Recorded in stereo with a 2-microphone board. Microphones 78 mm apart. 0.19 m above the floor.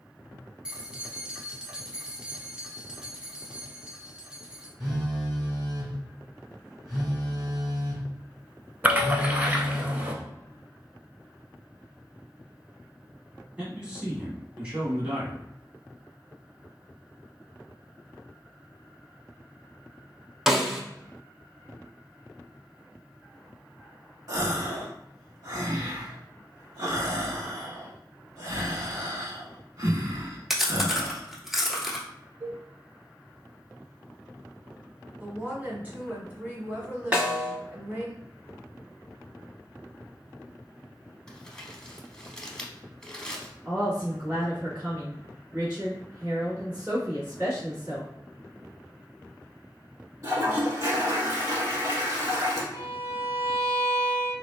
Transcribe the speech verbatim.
Can't you see him and show him the diary? One and two and three, whoever lives and ring. All seem glad of her coming. Richard, Harold, and Sophie especially so.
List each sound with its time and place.
0.7 s keys jangling: 10° right (ahead or behind), 0.7 m
4.8 s a phone buzzing: 5° right (ahead or behind), 1.3 m
8.8 s a splash: 20° right (ahead or behind), 0.6 m
13.6 s a man speaking: 15° right (ahead or behind), 1.5 m
20.5 s a snare drum: 5° right (ahead or behind), 0.6 m
24.3 s a gasp: 50° right (ahead or behind), 0.7 m
30.5 s chewing: 5° right (ahead or behind), 0.8 m
32.4 s a cowbell: 30° right (ahead or behind), 1.9 m
35.2 s a woman speaking: 25° right (ahead or behind), 1.0 m
37.1 s a snare drum: 20° right (ahead or behind), 1.4 m
41.3 s crumpling: 10° left (ahead or behind), 0.7 m
43.6 s a woman speaking: 25° right (ahead or behind), 1.5 m
50.2 s a toilet flushing: 50° right (ahead or behind), 1.0 m
52.7 s a violin: 35° left (ahead or behind), 0.7 m